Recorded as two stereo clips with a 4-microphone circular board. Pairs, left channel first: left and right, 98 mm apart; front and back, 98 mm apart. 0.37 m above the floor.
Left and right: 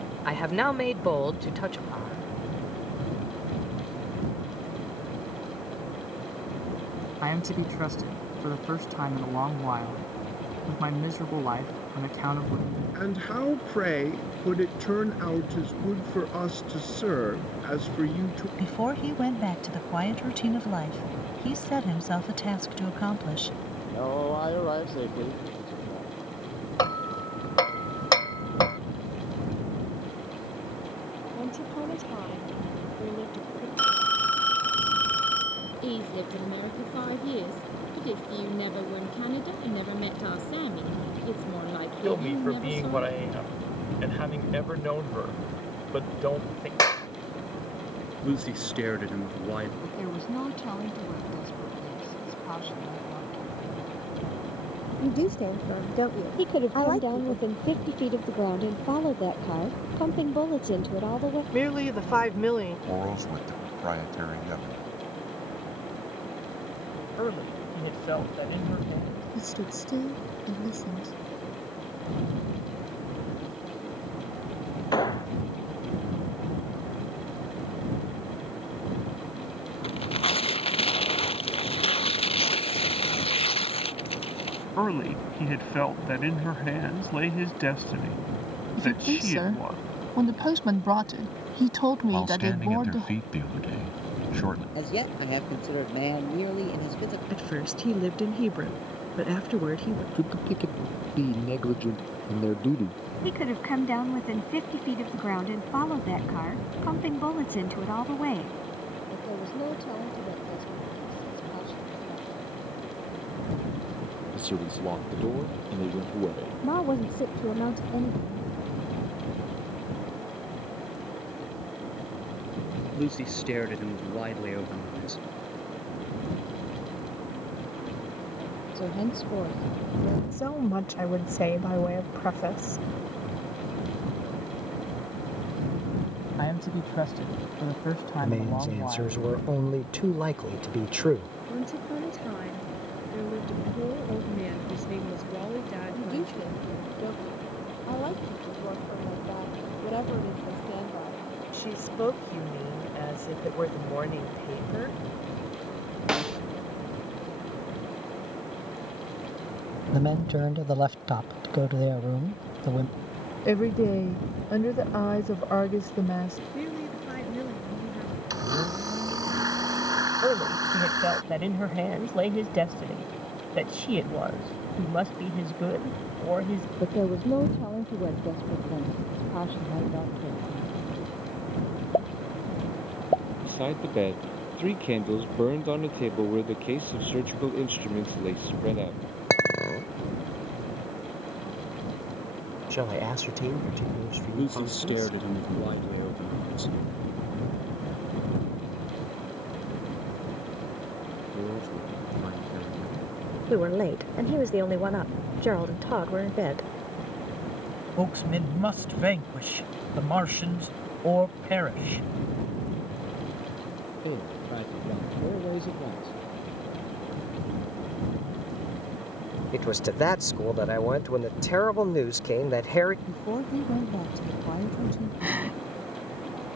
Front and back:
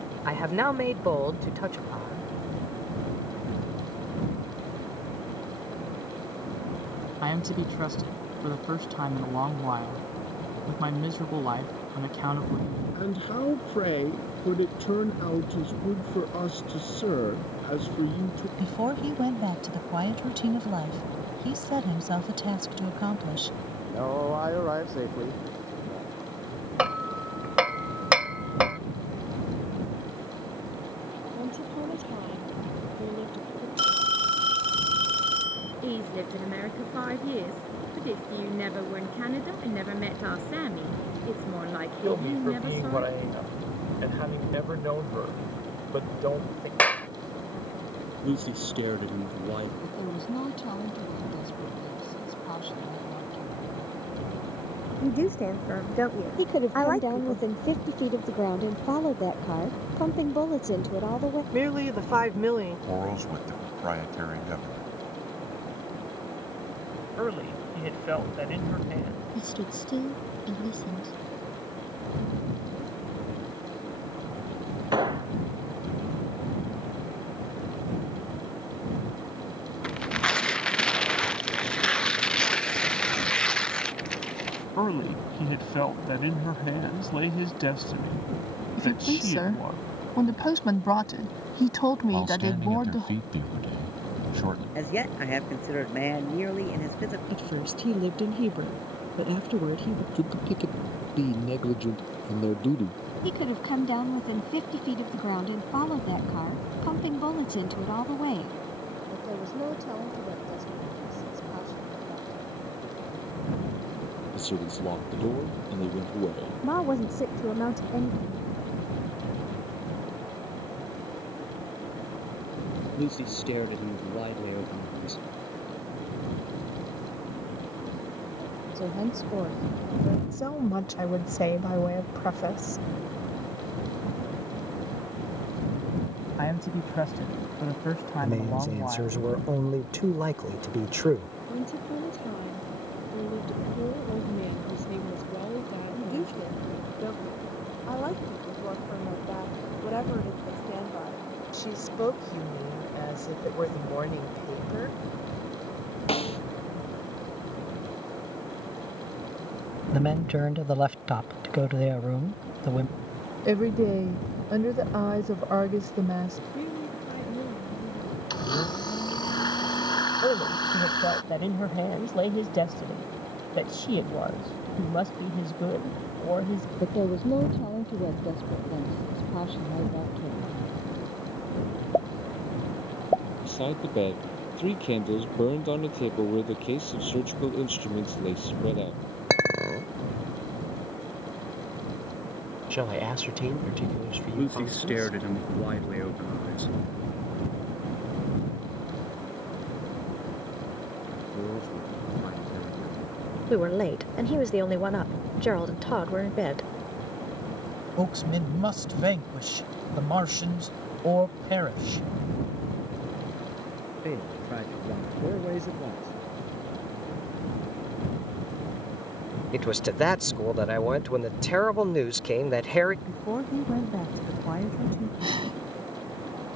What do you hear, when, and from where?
0.2 s a man speaking: 175° right
7.2 s a man speaking: 140° right
12.9 s a man speaking: 10° left
18.6 s a woman speaking: 170° left
23.9 s a man speaking: 120° left
26.8 s hammering: 105° left
31.4 s a woman speaking: 175° left
33.8 s a phone ringing: 165° left
35.8 s a woman speaking: 110° left
42.0 s a man speaking: 170° right
46.8 s a clap: 65° left
48.2 s a man speaking: 170° right
49.8 s a woman speaking: 15° left
55.0 s a woman speaking: 70° left
56.4 s a woman speaking: 50° left
61.5 s a woman speaking: 155° left
62.9 s a man speaking: 130° right
67.2 s a man speaking: 110° left
69.3 s a woman speaking: 35° left
74.9 s a gunshot: 135° left
79.8 s tearing paper: 80° left
84.8 s a man speaking: 20° left
88.8 s a woman speaking: 50° right
92.1 s a man speaking: 170° left
94.8 s a man speaking: 70° left
97.3 s a woman speaking: 170° right
100.2 s a man speaking: 15° left
103.2 s a woman speaking: 20° left
109.1 s a woman speaking: 125° left
114.3 s a man speaking: 10° right
116.6 s a woman speaking: 60° left
123.0 s a man speaking: 10° left
128.8 s a woman speaking: 120° left
130.3 s a woman speaking: 35° left
136.4 s a man speaking: 50° left
138.2 s a man speaking: 150° right
141.5 s a woman speaking: straight ahead
145.9 s a woman speaking: 65° left
151.5 s a woman speaking: 35° left
156.1 s a snare drum: 5° right
159.9 s a man speaking: 105° right
163.4 s a woman speaking: 140° left
166.5 s a woman speaking: straight ahead
168.3 s a blender: 40° right
170.2 s a man speaking: 15° right
176.8 s a woman speaking: 20° left
181.9 s a pop: 60° left
183.4 s a man speaking: 15° right
189.3 s a clink: 135° left
192.7 s a woman speaking: 115° right
194.3 s a man speaking: 75° left
201.3 s a man speaking: 40° right
203.5 s a woman speaking: 70° right
208.0 s a man speaking: 155° right
214.0 s a man speaking: 120° left
219.5 s a man speaking: 80° left
223.1 s a woman speaking: 70° left
225.2 s breathing: 160° right